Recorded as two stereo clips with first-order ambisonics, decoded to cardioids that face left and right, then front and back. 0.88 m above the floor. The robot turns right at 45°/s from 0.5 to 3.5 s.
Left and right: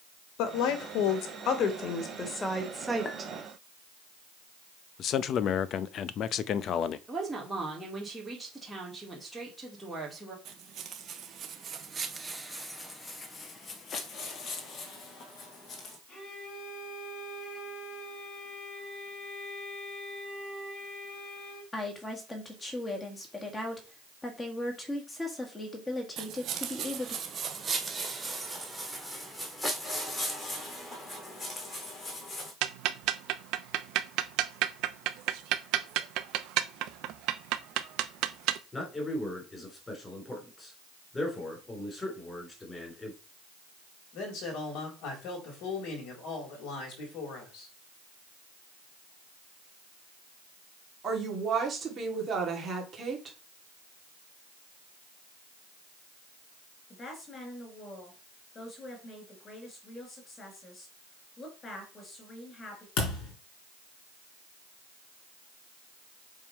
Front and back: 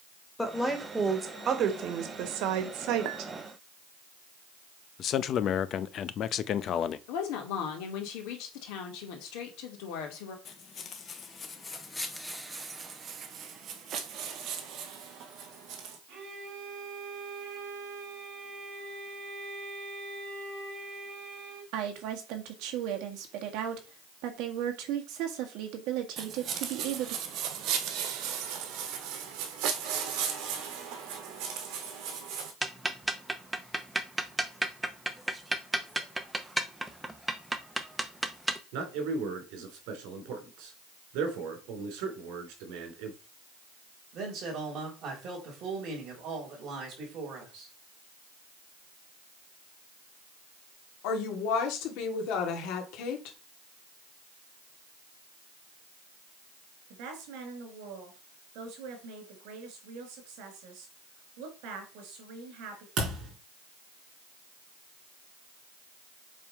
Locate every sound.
0.4 s a woman speaking: 80° left, 1.4 m; by 3.3 s 150° right, 1.4 m
3.0 s a clink: 160° left, 0.7 m; by 3.2 s 165° left, 0.7 m
5.0 s a man speaking: 45° left, 0.5 m
7.1 s a woman speaking: 5° right, 2.5 m
10.4 s footsteps: 45° right, 1.4 m; by 16.0 s 140° left, 2 m
16.1 s a violin: 140° left, 4 m
21.7 s a woman speaking: 165° left, 1.8 m
26.2 s footsteps: 125° right, 1.5 m; by 32.5 s 150° left, 3.5 m
32.6 s ticking: 95° right, 0.7 m
38.7 s a man speaking: 165° left, 3.5 m
44.1 s a man speaking: 125° left, 4 m
51.0 s a woman speaking: 20° right, 2.0 m
56.9 s a woman speaking: 160° left, 4 m
63.0 s a thud: 120° left, 4.5 m